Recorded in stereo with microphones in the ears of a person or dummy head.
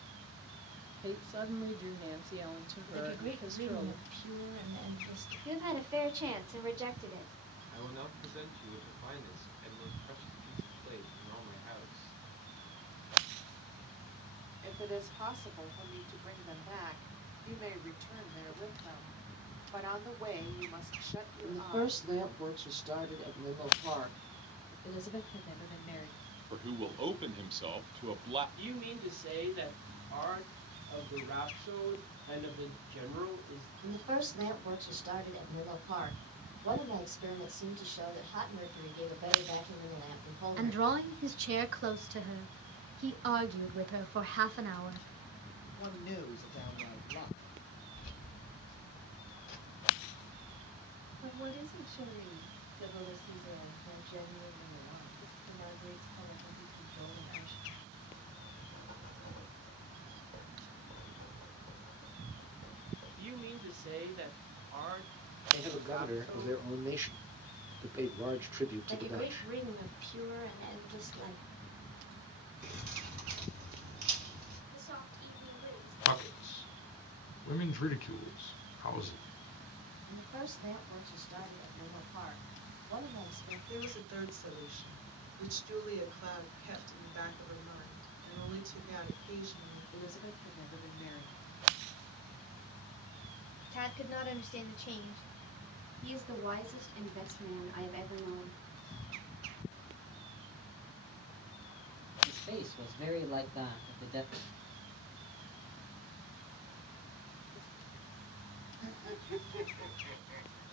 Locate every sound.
1.0 s a woman speaking: 25° right (ahead or behind), 0.5 m
2.9 s a woman speaking: 55° right (ahead or behind), 1.1 m
5.5 s a woman speaking: 15° right (ahead or behind), 0.7 m
7.7 s a man speaking: 45° right (ahead or behind), 1.5 m
14.6 s a woman speaking: 20° right (ahead or behind), 0.9 m
21.4 s a woman speaking: 30° right (ahead or behind), 0.8 m
24.8 s a woman speaking: 35° left (ahead or behind), 0.7 m
26.5 s a man speaking: 25° right (ahead or behind), 0.5 m
28.6 s a man speaking: 65° right (ahead or behind), 1.3 m
33.8 s a woman speaking: 40° right (ahead or behind), 1.3 m
40.6 s a woman speaking: 55° right (ahead or behind), 0.5 m
45.8 s a man speaking: 55° left (ahead or behind), 0.5 m
47.9 s keys jangling: 40° left (ahead or behind), 0.7 m
51.2 s a woman speaking: 55° right (ahead or behind), 1.1 m
58.1 s writing: 35° right (ahead or behind), 1.8 m
63.2 s a man speaking: 55° right (ahead or behind), 0.5 m
65.5 s a man speaking: 15° right (ahead or behind), 0.7 m
68.9 s a woman speaking: 60° right (ahead or behind), 1.4 m
72.6 s keys jangling: 60° right (ahead or behind), 1.8 m
74.7 s a woman speaking: 65° right (ahead or behind), 1.5 m
76.1 s a man speaking: 70° left (ahead or behind), 0.7 m
80.1 s a woman speaking: 60° right (ahead or behind), 1.1 m
83.7 s a woman speaking: 75° right (ahead or behind), 1.4 m
89.9 s a woman speaking: 55° left (ahead or behind), 0.7 m
93.7 s a woman speaking: 40° left (ahead or behind), 0.7 m
96.0 s a woman speaking: 55° right (ahead or behind), 1.4 m
102.2 s a man speaking: 30° right (ahead or behind), 1.2 m
104.3 s a snare drum: 65° right (ahead or behind), 1.6 m
108.8 s laughter: 65° right (ahead or behind), 1.3 m